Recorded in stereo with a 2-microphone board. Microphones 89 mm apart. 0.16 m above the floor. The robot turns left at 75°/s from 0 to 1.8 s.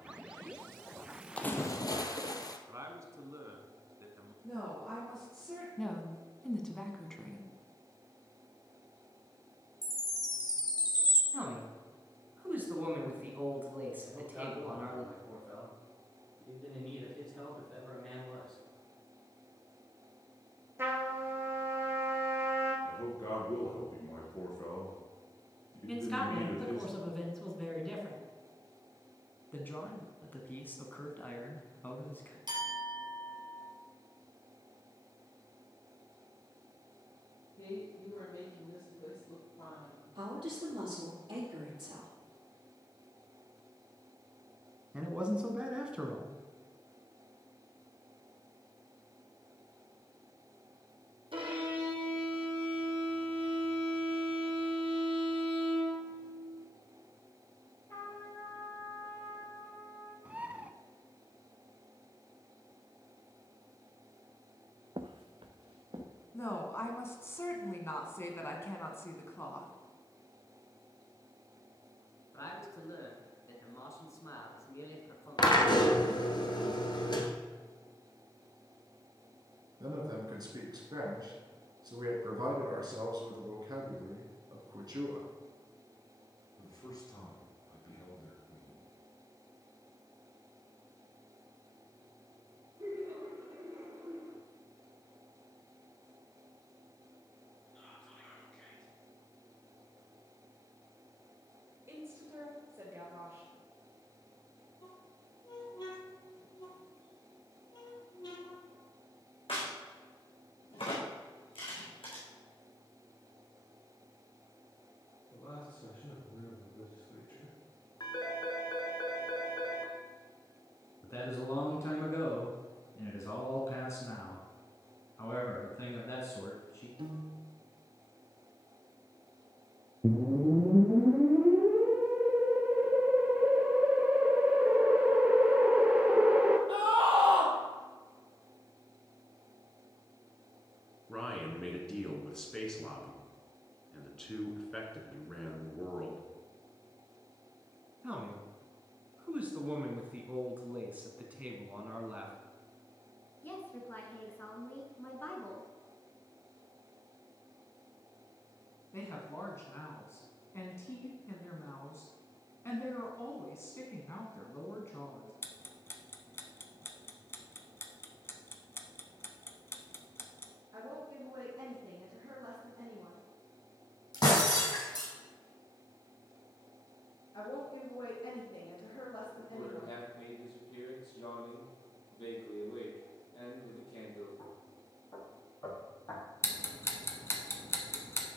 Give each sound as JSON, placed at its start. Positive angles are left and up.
{"t": 1.4, "sound": "a splash", "azimuth_deg": 165, "distance_m": 0.8}
{"t": 2.7, "sound": "a man speaking", "side_deg": -35, "distance_m": 1.2}
{"t": 4.4, "sound": "a woman speaking", "side_deg": 5, "distance_m": 3.5}
{"t": 5.8, "sound": "a woman speaking", "side_deg": 5, "distance_m": 1.2}
{"t": 9.8, "sound": "a chime", "side_deg": 45, "distance_m": 2.0}
{"t": 11.3, "sound": "a man speaking", "side_deg": -20, "distance_m": 1.7}
{"t": 14.0, "sound": "a man speaking", "side_deg": 10, "distance_m": 3.0}
{"t": 20.8, "sound": "a trumpet", "side_deg": -25, "distance_m": 1.6}
{"t": 22.9, "sound": "a man speaking", "side_deg": 45, "distance_m": 2.5}
{"t": 25.9, "sound": "a man speaking", "side_deg": 5, "distance_m": 2.0}
{"t": 29.5, "sound": "a man speaking", "side_deg": 20, "distance_m": 1.1}
{"t": 32.5, "sound": "a clink", "side_deg": -55, "distance_m": 3.0}
{"t": 37.6, "sound": "a woman speaking", "side_deg": 55, "distance_m": 3.5}
{"t": 40.1, "sound": "a woman speaking", "side_deg": -75, "distance_m": 3.5}
{"t": 44.9, "sound": "a man speaking", "side_deg": -10, "distance_m": 1.0}
{"t": 51.3, "sound": "a violin", "side_deg": -85, "distance_m": 1.9}
{"t": 57.9, "sound": "a trumpet", "side_deg": 35, "distance_m": 3.0}
{"t": 60.2, "sound": "a bird", "side_deg": -15, "distance_m": 0.5}
{"t": 65.0, "sound": "footsteps", "side_deg": -85, "distance_m": 0.7}
{"t": 66.3, "sound": "a woman speaking", "side_deg": 30, "distance_m": 1.3}
{"t": 72.3, "sound": "a man speaking", "side_deg": 35, "distance_m": 1.8}
{"t": 75.4, "sound": "a drill", "side_deg": 60, "distance_m": 1.3}
{"t": 79.8, "sound": "a man speaking", "side_deg": -50, "distance_m": 2.5}
{"t": 86.6, "sound": "a man speaking", "side_deg": 45, "distance_m": 2.5}
{"t": 92.8, "sound": "laughter", "side_deg": -40, "distance_m": 1.9}
{"t": 97.8, "sound": "whispering", "side_deg": 10, "distance_m": 3.0}
{"t": 101.9, "sound": "a woman speaking", "side_deg": -35, "distance_m": 3.0}
{"t": 104.8, "sound": "a squeak", "side_deg": 55, "distance_m": 1.6}
{"t": 109.5, "sound": "a crack", "side_deg": 85, "distance_m": 3.0}
{"t": 115.3, "sound": "a man speaking", "side_deg": 50, "distance_m": 3.0}
{"t": 118.0, "sound": "a phone ringing", "side_deg": 55, "distance_m": 1.3}
{"t": 121.0, "sound": "a man speaking", "side_deg": 35, "distance_m": 1.3}
{"t": 127.0, "sound": "a piano", "side_deg": -65, "distance_m": 1.2}
{"t": 130.0, "sound": "a whoosh", "side_deg": -15, "distance_m": 0.9}
{"t": 136.7, "sound": "a scream", "side_deg": -70, "distance_m": 3.0}
{"t": 141.1, "sound": "a man speaking", "side_deg": 10, "distance_m": 1.5}
{"t": 148.0, "sound": "a man speaking", "side_deg": -20, "distance_m": 1.3}
{"t": 153.4, "sound": "a woman speaking", "side_deg": 25, "distance_m": 1.5}
{"t": 158.9, "sound": "a woman speaking", "side_deg": 30, "distance_m": 1.4}
{"t": 165.4, "sound": "ticking", "side_deg": 30, "distance_m": 0.8}
{"t": 170.7, "sound": "a woman speaking", "side_deg": -50, "distance_m": 2.0}
{"t": 174.1, "sound": "breaking glass", "side_deg": 55, "distance_m": 4.5}
{"t": 177.3, "sound": "a woman speaking", "side_deg": 65, "distance_m": 3.0}
{"t": 179.4, "sound": "a man speaking", "side_deg": 70, "distance_m": 4.5}
{"t": 184.4, "sound": "knocking", "side_deg": 50, "distance_m": 4.0}
{"t": 186.4, "sound": "ticking", "side_deg": 30, "distance_m": 1.1}